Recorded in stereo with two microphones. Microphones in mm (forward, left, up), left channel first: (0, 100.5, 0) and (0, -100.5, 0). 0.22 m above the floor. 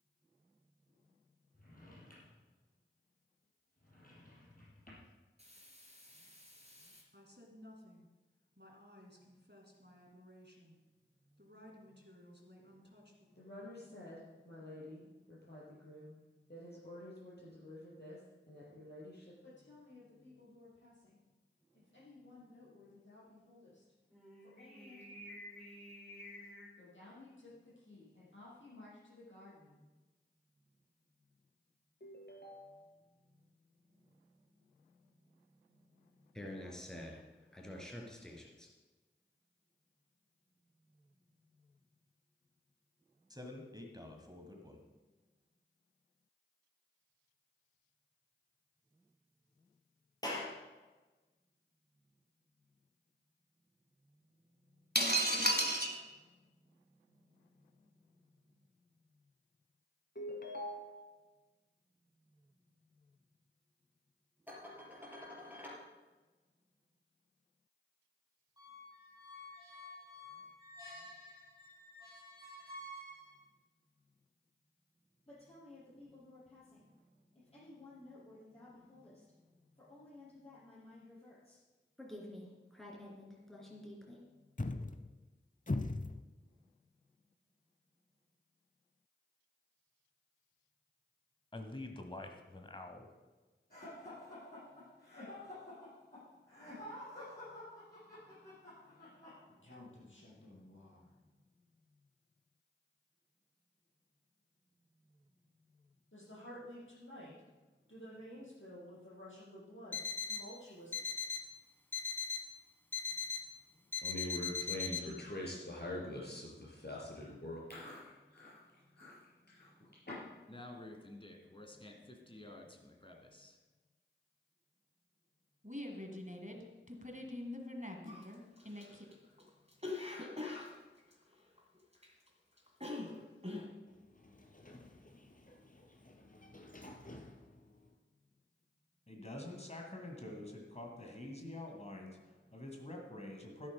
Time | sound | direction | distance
1.5 | a drawer | 45° left (ahead or behind) | 4.5 m
5.4 | frying | 35° right (ahead or behind) | 2.5 m
7.1 | a woman speaking | 60° right (ahead or behind) | 2 m
13.3 | a woman speaking | 55° left (ahead or behind) | 6 m
19.4 | a woman speaking | 65° left (ahead or behind) | 7.5 m
24.1 | singing | centre (ahead or behind) | 5.5 m
26.8 | a woman speaking | 70° left (ahead or behind) | 7 m
32.0 | a ringtone | 55° left (ahead or behind) | 1.9 m
36.4 | a man speaking | 5° left (ahead or behind) | 3 m
43.3 | a man speaking | 20° right (ahead or behind) | 1.7 m
50.2 | a clap | 20° left (ahead or behind) | 4 m
55.0 | breaking glass | 50° right (ahead or behind) | 1.2 m
60.1 | a ringtone | 55° left (ahead or behind) | 1.4 m
64.5 | dishes clattering | 10° right (ahead or behind) | 3.5 m
68.6 | a squeak | 15° right (ahead or behind) | 4.5 m
75.3 | a woman speaking | 30° left (ahead or behind) | 5 m
82.0 | a woman speaking | centre (ahead or behind) | 3.5 m
84.6 | a thud | 40° left (ahead or behind) | 0.6 m
91.5 | a man speaking | 25° left (ahead or behind) | 1.1 m
93.7 | laughter | 50° left (ahead or behind) | 7.5 m
99.5 | a man speaking | 75° left (ahead or behind) | 6 m
106.1 | a woman speaking | 75° left (ahead or behind) | 6.5 m
109.9 | an alarm clock | 10° left (ahead or behind) | 0.8 m
114.0 | a man speaking | 55° left (ahead or behind) | 4 m
117.7 | chewing | 55° left (ahead or behind) | 6 m
120.5 | a man speaking | 25° left (ahead or behind) | 1.8 m
125.6 | a woman speaking | 40° right (ahead or behind) | 1.7 m
128.1 | a cough | 30° right (ahead or behind) | 1.9 m
133.9 | a sliding door | 45° left (ahead or behind) | 1.3 m
139.1 | a man speaking | 35° left (ahead or behind) | 1.9 m